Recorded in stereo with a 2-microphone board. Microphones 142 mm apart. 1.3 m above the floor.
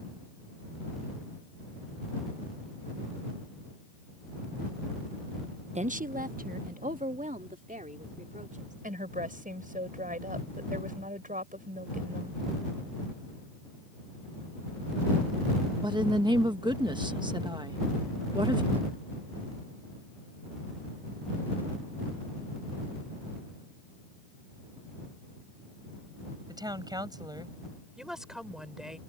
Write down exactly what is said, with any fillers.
Then she left her and overwhelmed the fairy with reproaches. And her breasts seemed so dried up that there was not a drop of milk in them. But in the name of goodness, said I, what have you... The town councillor. You must come one day.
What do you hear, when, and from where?
5.8 s a woman speaking: 50° right (ahead or behind); by 8.7 s 70° right (ahead or behind)
8.8 s a woman speaking: 75° right (ahead or behind)
15.8 s a woman speaking: 35° right (ahead or behind)
26.5 s a woman speaking: 30° right (ahead or behind)
28.0 s a woman speaking: 5° right (ahead or behind)